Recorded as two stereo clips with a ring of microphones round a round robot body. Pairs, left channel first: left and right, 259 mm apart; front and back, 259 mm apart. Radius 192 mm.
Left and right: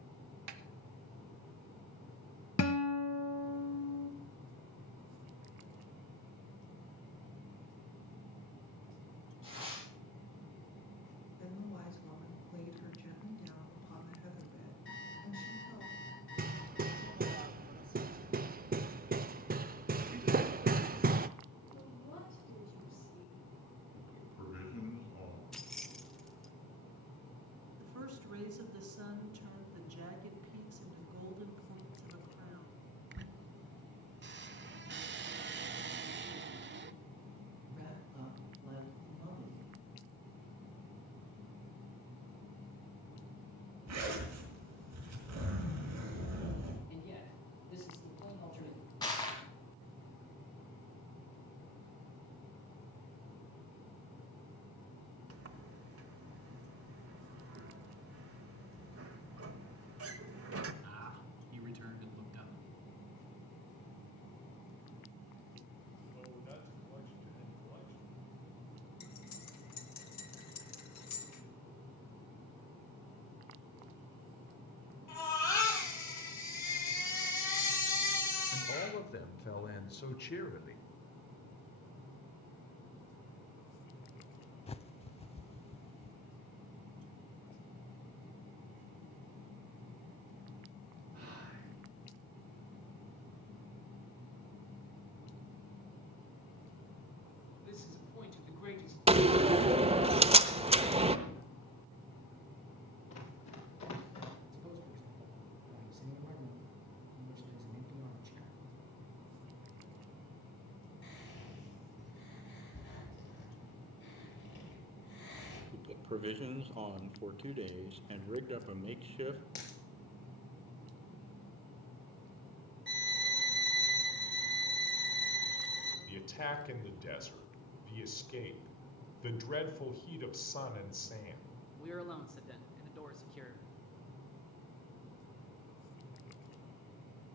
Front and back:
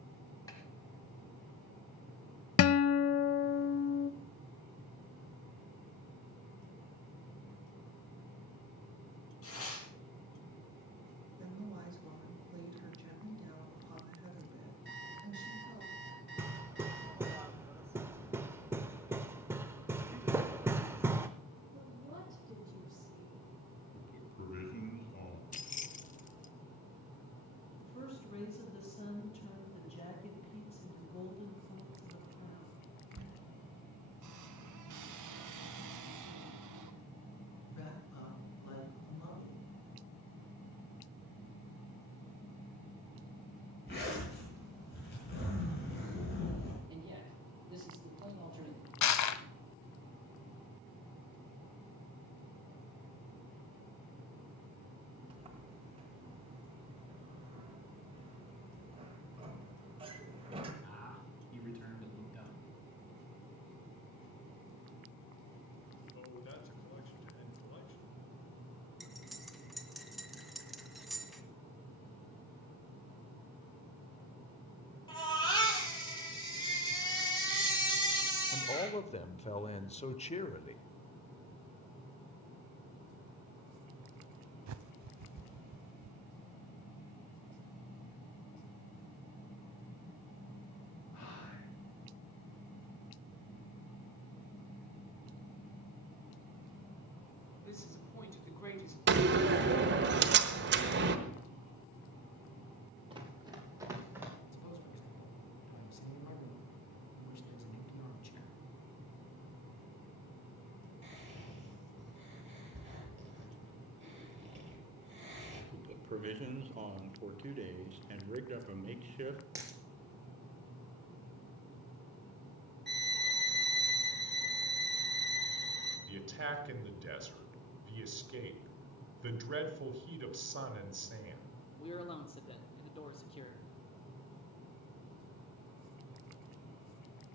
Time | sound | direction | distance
0.5 | a snare drum | 80° right | 0.8 m
2.6 | a guitar | 35° left | 0.5 m
9.4 | tearing paper | 30° left | 4.5 m
11.4 | a woman speaking | 105° left | 7 m
14.8 | an alarm clock | 130° left | 5.5 m
16.4 | hammering | 105° right | 0.6 m
21.7 | a woman speaking | 105° left | 8.5 m
23.9 | a man speaking | 50° left | 4.5 m
25.5 | keys jangling | 5° left | 0.8 m
27.8 | a woman speaking | 70° right | 3 m
33.1 | a squeak | 140° right | 0.7 m
37.6 | a woman speaking | 5° left | 5.5 m
43.9 | a zipper | 60° right | 4.5 m
46.9 | a man speaking | 105° left | 10 m
49.0 | crushing | 10° left | 1.0 m
55.3 | a sliding door | 110° right | 1.2 m
60.8 | a man speaking | 85° right | 2.5 m
66.1 | a man speaking | 10° left | 1.8 m
69.0 | cutlery clinking | 90° left | 1.9 m
75.1 | a baby crying | 75° left | 9 m
78.5 | a man speaking | 55° left | 1.2 m
84.7 | a bird | 160° left | 0.5 m
91.1 | whispering | 25° right | 5.5 m
97.6 | a woman speaking | 80° left | 4 m
99.1 | a door slam | 150° right | 1.2 m
103.1 | running footsteps | 110° left | 5 m
104.5 | a man speaking | 10° right | 2.5 m
111.0 | whispering | 115° left | 8 m
115.7 | a man speaking | 140° right | 1.2 m
119.5 | a dropped coin | 100° left | 3.5 m
122.9 | a violin | 130° left | 3 m
126.1 | a man speaking | 140° left | 2.5 m
131.8 | a man speaking | 5° left | 1.2 m